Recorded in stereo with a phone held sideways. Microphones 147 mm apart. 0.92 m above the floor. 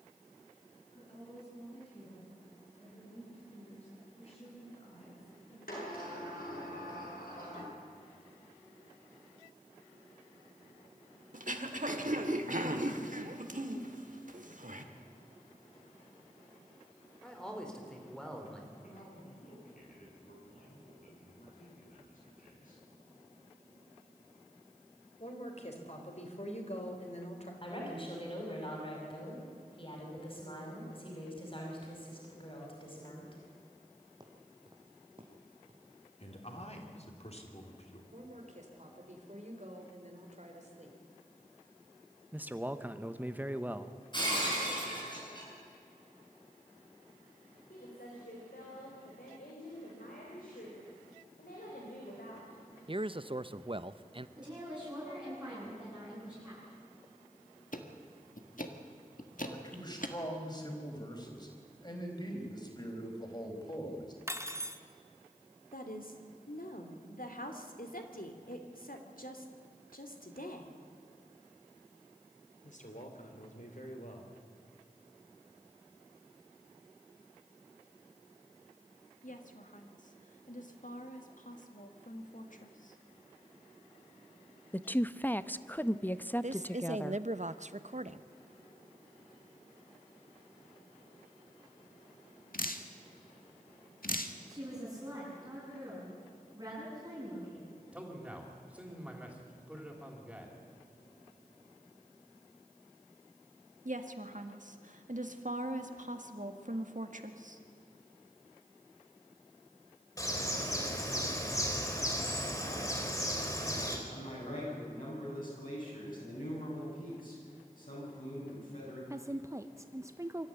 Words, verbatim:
One more kiss, Papa, before you go, and then I'll try. I reckon she'll get over it all right, though, he added with a smile as he raised his arms to assist the girl to dismount. And I, said Percival repeatedly. One more kiss, Papa, before you go, and then I'll try to sleep. Mister Walcott knows me very well. Here is a source of wealth, and the tail is shorter and finer than our English cat. Two strong, simple verses, and indeed the spirit of the whole poem is. That is, no, the house is empty, except just, just today. Mister Walcott knows me very well. Yes, Your Highness, and as far as possible from the fortress. The two facts couldn't be accepted this together. This is a LibriVox recording. She was a slight, dark girl, rather plain looking. Tell them now. Send them my message. Put it up on the guide. Yes, Your Highness, and as far as possible from the fortress. Glaciers and innumerable peaks, some plumed in feathery as in plates and sprinkled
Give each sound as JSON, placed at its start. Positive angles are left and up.
{"t": 0.9, "sound": "a woman speaking", "side_deg": 45, "distance_m": 10.0}
{"t": 5.7, "sound": "a sliding door", "side_deg": 85, "distance_m": 7.0}
{"t": 11.3, "sound": "throat clearing", "side_deg": -65, "distance_m": 1.7}
{"t": 17.2, "sound": "a man speaking", "side_deg": 5, "distance_m": 3.5}
{"t": 18.8, "sound": "a man speaking", "side_deg": 65, "distance_m": 8.0}
{"t": 25.2, "sound": "a woman speaking", "side_deg": 50, "distance_m": 3.5}
{"t": 27.6, "sound": "a woman speaking", "side_deg": 35, "distance_m": 5.5}
{"t": 34.2, "sound": "footsteps", "side_deg": -30, "distance_m": 3.0}
{"t": 36.2, "sound": "a man speaking", "side_deg": 45, "distance_m": 3.0}
{"t": 38.1, "sound": "a woman speaking", "side_deg": -55, "distance_m": 4.0}
{"t": 42.3, "sound": "a man speaking", "side_deg": -10, "distance_m": 1.0}
{"t": 44.1, "sound": "breaking glass", "side_deg": 30, "distance_m": 7.5}
{"t": 47.7, "sound": "a woman speaking", "side_deg": 80, "distance_m": 4.5}
{"t": 52.9, "sound": "a man speaking", "side_deg": -35, "distance_m": 0.7}
{"t": 54.4, "sound": "a woman speaking", "side_deg": -5, "distance_m": 8.0}
{"t": 57.7, "sound": "ticking", "side_deg": 65, "distance_m": 1.7}
{"t": 59.4, "sound": "a man speaking", "side_deg": 30, "distance_m": 4.0}
{"t": 64.3, "sound": "cutlery clinking", "side_deg": -20, "distance_m": 1.2}
{"t": 65.7, "sound": "a woman speaking", "side_deg": 75, "distance_m": 2.5}
{"t": 72.6, "sound": "a man speaking", "side_deg": 60, "distance_m": 3.0}
{"t": 79.2, "sound": "a woman speaking", "side_deg": 60, "distance_m": 2.0}
{"t": 84.7, "sound": "a woman speaking", "side_deg": 10, "distance_m": 0.6}
{"t": 86.4, "sound": "a woman speaking", "side_deg": -55, "distance_m": 0.7}
{"t": 92.5, "sound": "dripping", "side_deg": 75, "distance_m": 1.7}
{"t": 94.5, "sound": "a woman speaking", "side_deg": -25, "distance_m": 7.5}
{"t": 97.9, "sound": "a man speaking", "side_deg": -5, "distance_m": 3.0}
{"t": 103.8, "sound": "a woman speaking", "side_deg": -60, "distance_m": 1.8}
{"t": 110.2, "sound": "a bird", "side_deg": 25, "distance_m": 4.5}
{"t": 114.1, "sound": "a man speaking", "side_deg": 65, "distance_m": 8.5}
{"t": 119.1, "sound": "a woman speaking", "side_deg": -20, "distance_m": 0.6}